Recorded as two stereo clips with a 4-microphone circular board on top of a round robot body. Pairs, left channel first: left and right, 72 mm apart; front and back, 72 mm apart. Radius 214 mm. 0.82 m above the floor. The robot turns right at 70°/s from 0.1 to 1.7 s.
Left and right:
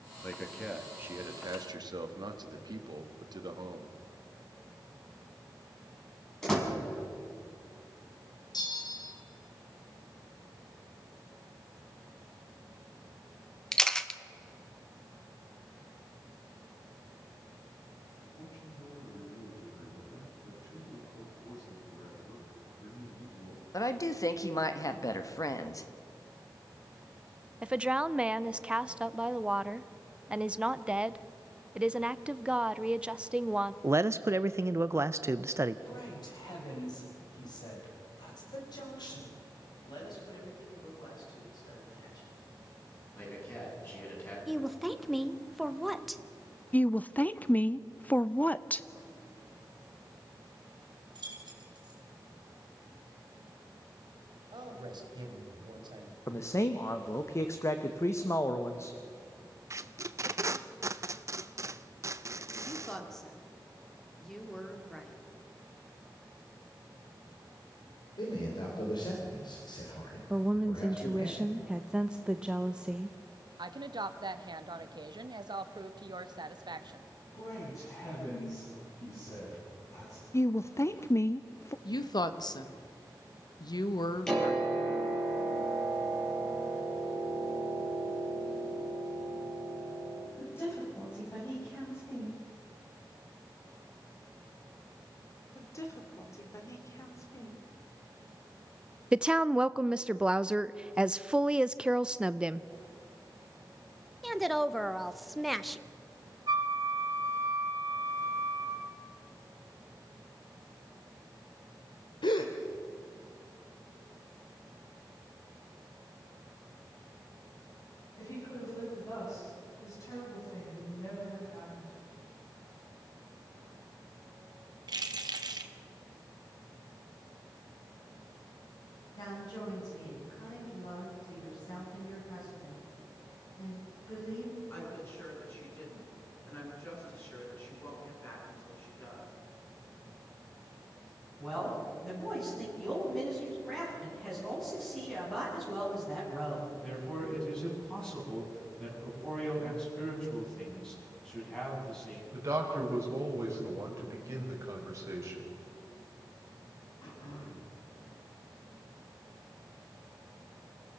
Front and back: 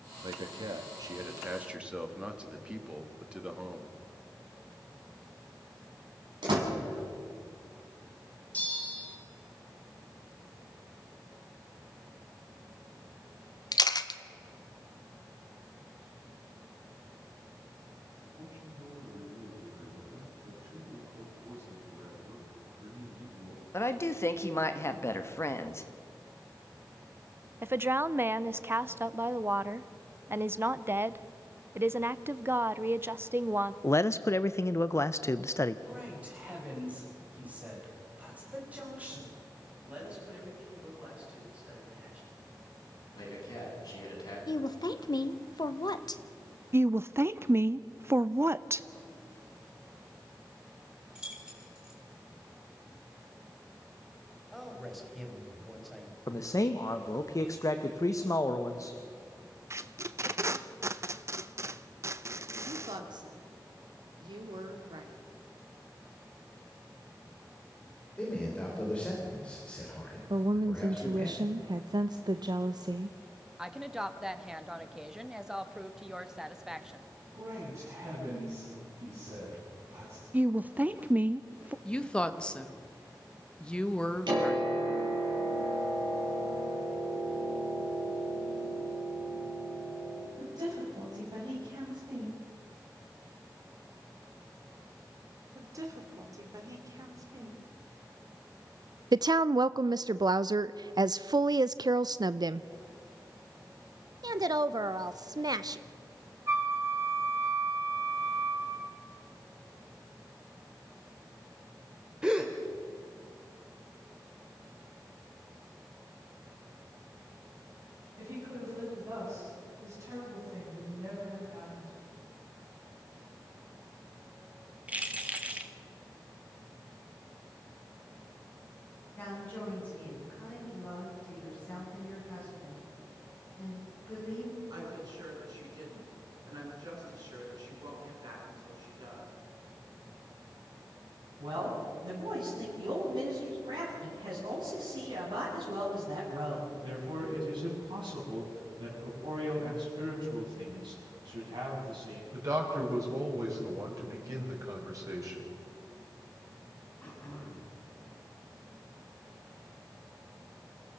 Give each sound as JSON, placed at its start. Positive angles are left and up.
{"t": 0.2, "sound": "a man speaking", "azimuth_deg": 150, "distance_m": 1.9}
{"t": 6.4, "sound": "a door slam", "azimuth_deg": 170, "distance_m": 6.5}
{"t": 8.5, "sound": "a bell", "azimuth_deg": 65, "distance_m": 3.0}
{"t": 13.7, "sound": "a camera shutter", "azimuth_deg": 10, "distance_m": 1.0}
{"t": 18.2, "sound": "a man speaking", "azimuth_deg": 125, "distance_m": 8.0}
{"t": 23.7, "sound": "a woman speaking", "azimuth_deg": 50, "distance_m": 1.5}
{"t": 27.6, "sound": "a woman speaking", "azimuth_deg": -155, "distance_m": 0.9}
{"t": 33.8, "sound": "a man speaking", "azimuth_deg": -45, "distance_m": 0.7}
{"t": 35.9, "sound": "a man speaking", "azimuth_deg": 110, "distance_m": 5.0}
{"t": 39.8, "sound": "a man speaking", "azimuth_deg": 105, "distance_m": 10.0}
{"t": 43.1, "sound": "a man speaking", "azimuth_deg": 35, "distance_m": 8.5}
{"t": 44.5, "sound": "a woman speaking", "azimuth_deg": 0, "distance_m": 1.3}
{"t": 46.7, "sound": "a woman speaking", "azimuth_deg": 145, "distance_m": 0.7}
{"t": 51.1, "sound": "keys jangling", "azimuth_deg": -105, "distance_m": 4.0}
{"t": 54.5, "sound": "a man speaking", "azimuth_deg": -90, "distance_m": 3.5}
{"t": 56.3, "sound": "a man speaking", "azimuth_deg": 40, "distance_m": 1.0}
{"t": 59.7, "sound": "tape being pulled", "azimuth_deg": -135, "distance_m": 0.9}
{"t": 62.6, "sound": "a woman speaking", "azimuth_deg": 175, "distance_m": 3.0}
{"t": 68.2, "sound": "a man speaking", "azimuth_deg": 75, "distance_m": 3.5}
{"t": 70.3, "sound": "a woman speaking", "azimuth_deg": -170, "distance_m": 0.9}
{"t": 73.6, "sound": "a woman speaking", "azimuth_deg": -100, "distance_m": 1.4}
{"t": 77.3, "sound": "a man speaking", "azimuth_deg": 130, "distance_m": 8.0}
{"t": 80.3, "sound": "a woman speaking", "azimuth_deg": 120, "distance_m": 0.8}
{"t": 81.8, "sound": "a woman speaking", "azimuth_deg": 75, "distance_m": 1.3}
{"t": 84.3, "sound": "a piano", "azimuth_deg": 170, "distance_m": 7.0}
{"t": 90.4, "sound": "a woman speaking", "azimuth_deg": 145, "distance_m": 5.5}
{"t": 95.5, "sound": "a woman speaking", "azimuth_deg": 135, "distance_m": 3.0}
{"t": 99.1, "sound": "a woman speaking", "azimuth_deg": -165, "distance_m": 0.5}
{"t": 104.2, "sound": "a woman speaking", "azimuth_deg": 180, "distance_m": 1.1}
{"t": 106.5, "sound": "a flute", "azimuth_deg": -125, "distance_m": 2.5}
{"t": 112.2, "sound": "a gasp", "azimuth_deg": 100, "distance_m": 0.9}
{"t": 118.2, "sound": "a woman speaking", "azimuth_deg": 130, "distance_m": 9.5}
{"t": 124.9, "sound": "keys jangling", "azimuth_deg": -110, "distance_m": 1.5}
{"t": 129.2, "sound": "a woman speaking", "azimuth_deg": 65, "distance_m": 9.5}
{"t": 134.7, "sound": "a woman speaking", "azimuth_deg": 150, "distance_m": 9.5}
{"t": 141.4, "sound": "a man speaking", "azimuth_deg": 165, "distance_m": 8.0}
{"t": 146.8, "sound": "a man speaking", "azimuth_deg": 170, "distance_m": 8.0}
{"t": 152.3, "sound": "a man speaking", "azimuth_deg": -140, "distance_m": 5.5}
{"t": 157.0, "sound": "throat clearing", "azimuth_deg": 70, "distance_m": 5.0}